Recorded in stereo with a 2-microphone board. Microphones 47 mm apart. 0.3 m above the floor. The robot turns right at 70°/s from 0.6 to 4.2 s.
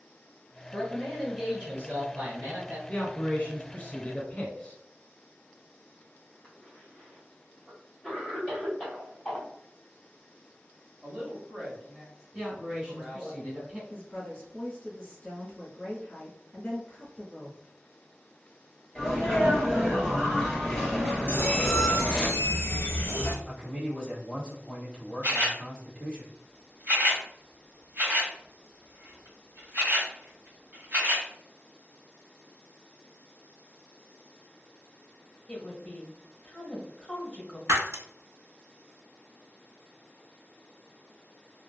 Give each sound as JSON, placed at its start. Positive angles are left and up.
{"t": 0.7, "sound": "a man speaking", "azimuth_deg": 150, "distance_m": 1.9}
{"t": 2.9, "sound": "a man speaking", "azimuth_deg": 45, "distance_m": 1.1}
{"t": 6.4, "sound": "a cough", "side_deg": 0, "distance_m": 1.5}
{"t": 11.0, "sound": "a woman speaking", "side_deg": -25, "distance_m": 1.0}
{"t": 12.3, "sound": "a man speaking", "side_deg": -20, "distance_m": 1.1}
{"t": 13.9, "sound": "a woman speaking", "side_deg": 30, "distance_m": 1.4}
{"t": 18.9, "sound": "a sneeze", "side_deg": 10, "distance_m": 1.8}
{"t": 21.3, "sound": "a squeak", "side_deg": 55, "distance_m": 0.7}
{"t": 23.4, "sound": "a man speaking", "side_deg": -10, "distance_m": 1.6}
{"t": 25.2, "sound": "a camera shutter", "side_deg": -45, "distance_m": 1.7}
{"t": 35.5, "sound": "a woman speaking", "side_deg": 20, "distance_m": 1.2}
{"t": 37.7, "sound": "breaking glass", "side_deg": -80, "distance_m": 0.5}